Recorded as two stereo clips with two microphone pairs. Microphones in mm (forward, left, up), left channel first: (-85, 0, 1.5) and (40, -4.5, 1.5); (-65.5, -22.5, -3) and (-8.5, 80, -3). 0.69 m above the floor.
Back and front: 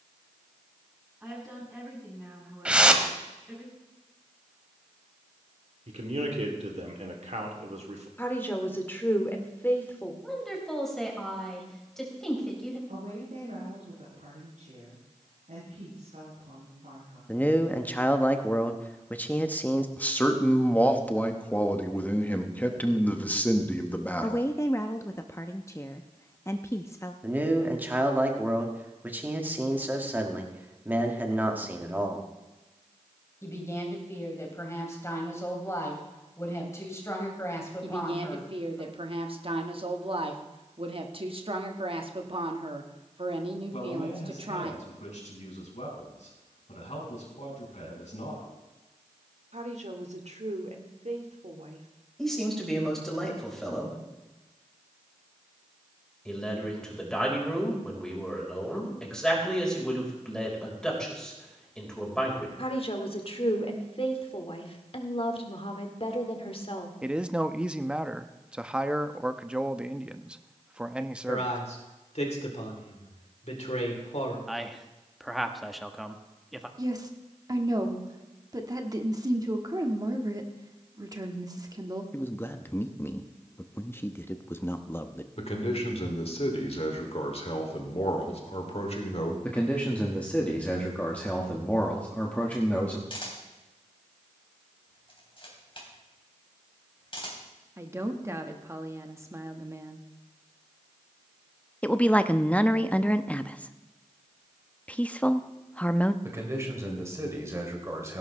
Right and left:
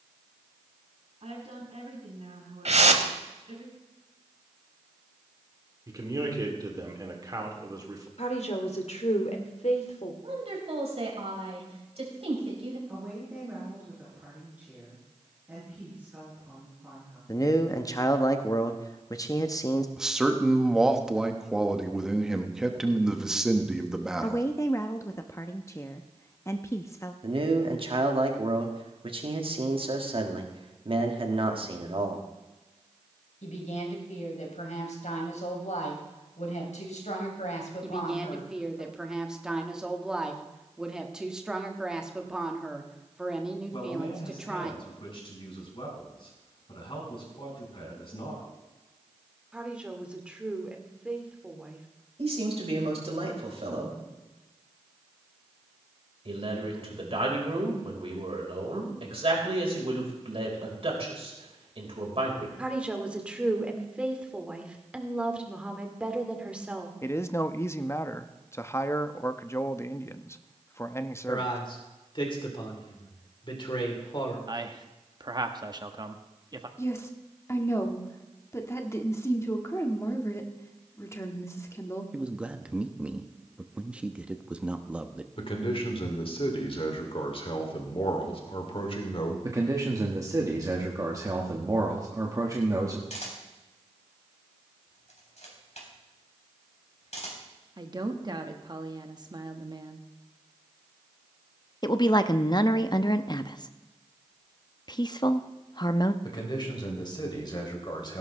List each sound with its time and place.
1.2 s a woman speaking: 90° left, 6 m
2.6 s a whoosh: 80° left, 1.1 m
5.9 s a man speaking: 10° left, 2.5 m
8.2 s a woman speaking: 110° right, 1.9 m
10.2 s a woman speaking: 90° left, 4 m
12.9 s a woman speaking: 15° right, 7.5 m
17.3 s a man speaking: 125° right, 0.8 m
20.0 s a man speaking: 135° left, 1.1 m
24.2 s a woman speaking: 150° right, 0.6 m
27.2 s a man speaking: 70° left, 1.6 m
33.4 s a woman speaking: 115° right, 3 m
37.8 s a woman speaking: 20° right, 1.4 m
43.7 s a man speaking: 160° right, 5.5 m
49.5 s a woman speaking: 20° right, 1.8 m
52.2 s a man speaking: 90° left, 4 m
56.2 s a man speaking: 95° left, 4 m
62.6 s a woman speaking: 140° left, 1.9 m
67.0 s a man speaking: 80° right, 0.6 m
71.3 s a man speaking: 160° right, 3 m
74.5 s a man speaking: 90° left, 1.0 m
76.8 s a woman speaking: 60° right, 1.4 m
82.1 s a man speaking: 130° left, 0.7 m
85.4 s a man speaking: 155° right, 2.5 m
89.4 s a man speaking: 105° left, 1.3 m
93.1 s a camera shutter: 135° right, 3.5 m
97.8 s a woman speaking: 50° left, 1.2 m
101.8 s a woman speaking: 115° right, 0.6 m
106.2 s a man speaking: 70° right, 3 m